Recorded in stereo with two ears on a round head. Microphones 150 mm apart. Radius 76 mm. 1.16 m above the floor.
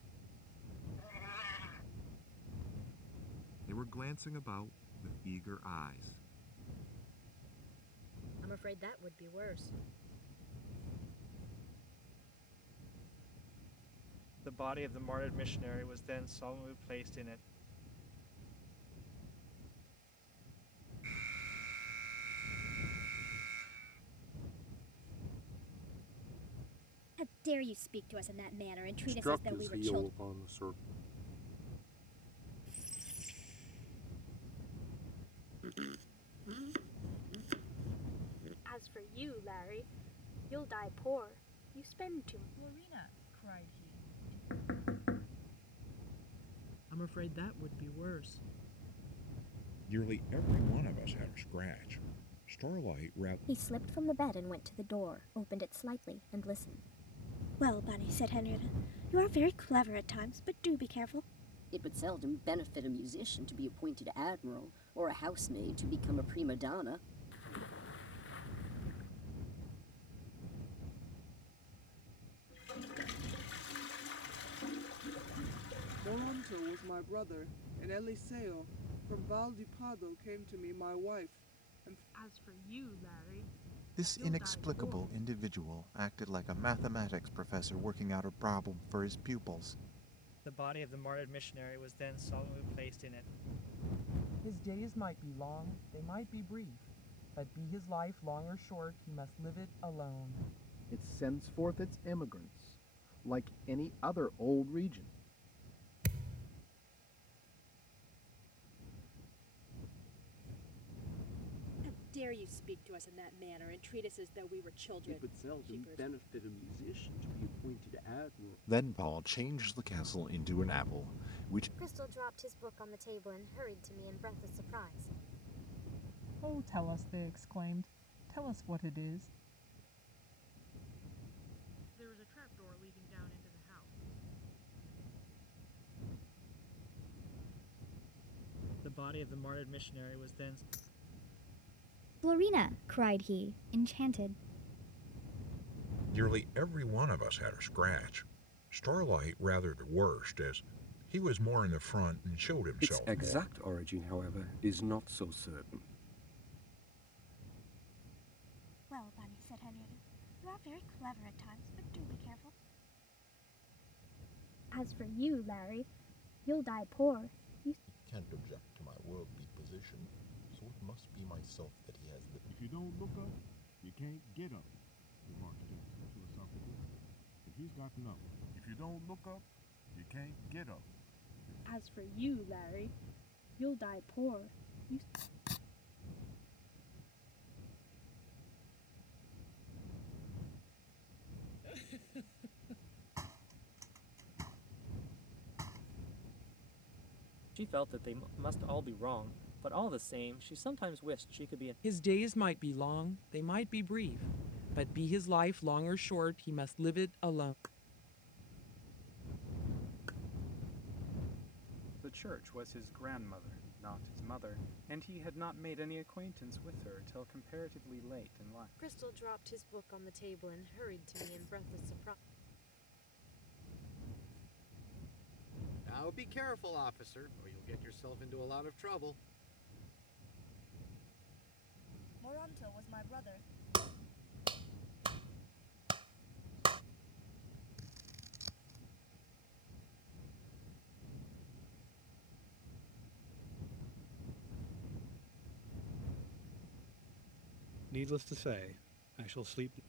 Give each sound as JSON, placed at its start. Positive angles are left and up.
{"t": 1.0, "sound": "a cat meowing", "side_deg": 20}
{"t": 3.7, "sound": "a man speaking", "side_deg": 10}
{"t": 8.4, "sound": "a woman speaking", "side_deg": -70}
{"t": 14.4, "sound": "a man speaking", "side_deg": -5}
{"t": 21.0, "sound": "an alarm", "side_deg": -80}
{"t": 27.2, "sound": "a woman speaking", "side_deg": -55}
{"t": 29.1, "sound": "a man speaking", "side_deg": -15}
{"t": 32.7, "sound": "a squeak", "side_deg": -5}
{"t": 35.6, "sound": "chopping", "side_deg": -40}
{"t": 38.6, "sound": "a woman speaking", "side_deg": 10}
{"t": 42.6, "sound": "a woman speaking", "side_deg": 90}
{"t": 44.5, "sound": "knocking", "side_deg": 80}
{"t": 46.9, "sound": "a woman speaking", "side_deg": 45}
{"t": 49.9, "sound": "a man speaking", "side_deg": 70}
{"t": 53.5, "sound": "a woman speaking", "side_deg": 20}
{"t": 57.6, "sound": "a woman speaking", "side_deg": 55}
{"t": 61.7, "sound": "a woman speaking", "side_deg": -25}
{"t": 67.3, "sound": "a splash", "side_deg": 80}
{"t": 72.5, "sound": "a toilet flushing", "side_deg": 80}
{"t": 76.0, "sound": "a woman speaking", "side_deg": -55}
{"t": 82.1, "sound": "a woman speaking", "side_deg": 5}
{"t": 84.0, "sound": "a man speaking", "side_deg": -25}
{"t": 90.5, "sound": "a man speaking", "side_deg": 55}
{"t": 94.4, "sound": "a woman speaking", "side_deg": 20}
{"t": 100.9, "sound": "a man speaking", "side_deg": 15}
{"t": 106.0, "sound": "a thud", "side_deg": -50}
{"t": 111.8, "sound": "a woman speaking", "side_deg": -45}
{"t": 115.1, "sound": "a woman speaking", "side_deg": 75}
{"t": 118.7, "sound": "a man speaking", "side_deg": 25}
{"t": 121.8, "sound": "a woman speaking", "side_deg": -20}
{"t": 126.4, "sound": "a woman speaking", "side_deg": -20}
{"t": 132.0, "sound": "a woman speaking", "side_deg": 0}
{"t": 138.8, "sound": "a man speaking", "side_deg": 30}
{"t": 140.7, "sound": "a dropped coin", "side_deg": 80}
{"t": 142.2, "sound": "a woman speaking", "side_deg": -50}
{"t": 146.1, "sound": "a man speaking", "side_deg": -85}
{"t": 152.8, "sound": "a man speaking", "side_deg": -15}
{"t": 158.9, "sound": "a woman speaking", "side_deg": 5}
{"t": 164.7, "sound": "a woman speaking", "side_deg": 20}
{"t": 167.9, "sound": "a man speaking", "side_deg": 30}
{"t": 172.5, "sound": "a man speaking", "side_deg": 40}
{"t": 178.6, "sound": "a man speaking", "side_deg": 15}
{"t": 181.7, "sound": "a woman speaking", "side_deg": 45}
{"t": 185.1, "sound": "writing", "side_deg": 85}
{"t": 191.6, "sound": "a giggle", "side_deg": 40}
{"t": 193.2, "sound": "a door slam", "side_deg": -20}
{"t": 197.6, "sound": "a man speaking", "side_deg": -30}
{"t": 201.8, "sound": "a woman speaking", "side_deg": 55}
{"t": 207.6, "sound": "chopping", "side_deg": -20}
{"t": 212.0, "sound": "a man speaking", "side_deg": -20}
{"t": 218.8, "sound": "a woman speaking", "side_deg": 55}
{"t": 221.2, "sound": "a gunshot", "side_deg": 20}
{"t": 225.8, "sound": "a man speaking", "side_deg": 65}
{"t": 232.2, "sound": "a woman speaking", "side_deg": 45}
{"t": 233.7, "sound": "a clap", "side_deg": -35}
{"t": 237.8, "sound": "scissors", "side_deg": -20}
{"t": 247.9, "sound": "a man speaking", "side_deg": -45}